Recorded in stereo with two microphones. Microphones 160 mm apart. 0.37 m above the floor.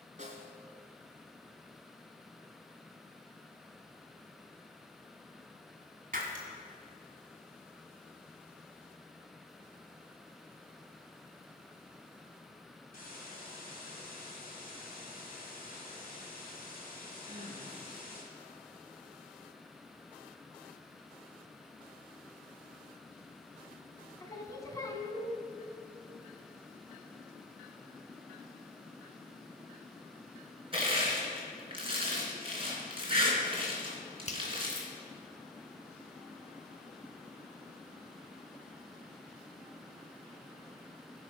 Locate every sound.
0.2 s a snare drum: 50° right (ahead or behind), 1.1 m
6.1 s breaking glass: 60° right (ahead or behind), 2.0 m
12.9 s a hiss: 60° left (ahead or behind), 2.5 m
17.2 s a gasp: 25° right (ahead or behind), 3.5 m
24.2 s singing: 20° left (ahead or behind), 0.9 m
30.7 s crushing: 35° right (ahead or behind), 2.5 m
34.3 s a finger snap: 45° left (ahead or behind), 0.9 m